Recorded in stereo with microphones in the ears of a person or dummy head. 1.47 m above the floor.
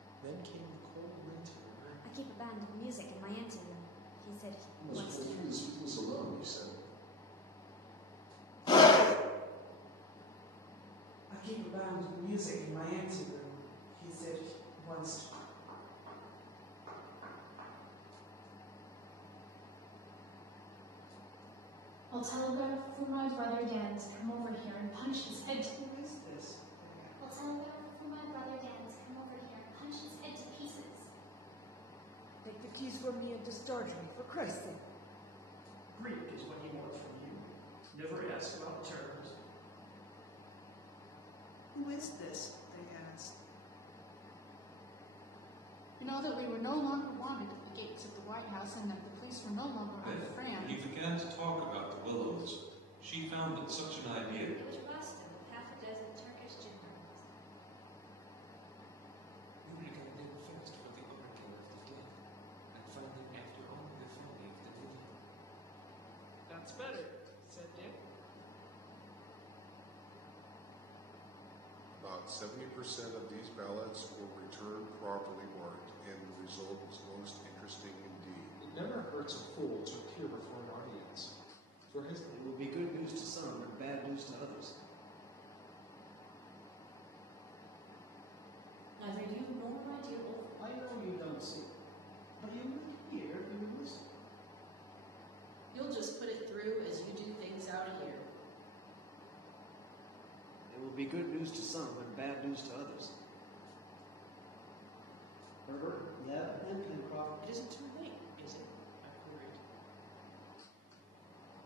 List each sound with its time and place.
0.2 s a man speaking: 80° right, 0.7 m; by 1.9 s 90° right, 1.8 m
2.0 s a woman speaking: 20° left (ahead or behind), 0.7 m
4.8 s a man speaking: 85° right, 2 m
8.7 s a scream: 30° left (ahead or behind), 0.5 m
11.3 s a woman speaking: 5° right (ahead or behind), 1.9 m
15.3 s knocking: 45° right (ahead or behind), 2 m
22.1 s a woman speaking: 20° right (ahead or behind), 2 m
25.8 s a woman speaking: 40° right (ahead or behind), 2 m
27.2 s a woman speaking: 45° right (ahead or behind), 2 m
32.5 s a woman speaking: 20° left (ahead or behind), 0.6 m
35.9 s a man speaking: 15° right (ahead or behind), 2 m
41.8 s a woman speaking: 80° left, 0.9 m
46.0 s a woman speaking: 25° left (ahead or behind), 0.7 m
50.0 s a man speaking: 40° right (ahead or behind), 1.7 m
54.6 s a woman speaking: 55° right (ahead or behind), 1.5 m
59.7 s a man speaking: 55° right (ahead or behind), 1.2 m
66.5 s a woman speaking: centre (ahead or behind), 0.8 m
71.9 s a man speaking: 10° right (ahead or behind), 0.7 m
78.6 s a man speaking: 30° left (ahead or behind), 1.1 m
82.3 s a man speaking: 45° right (ahead or behind), 0.7 m
89.0 s a woman speaking: 65° right (ahead or behind), 2 m
90.6 s a man speaking: 20° left (ahead or behind), 1.1 m
95.7 s a woman speaking: 65° right (ahead or behind), 1.1 m
100.7 s a man speaking: 10° right (ahead or behind), 0.7 m
105.7 s a man speaking: 35° left (ahead or behind), 0.7 m
107.4 s a woman speaking: 60° right (ahead or behind), 0.7 m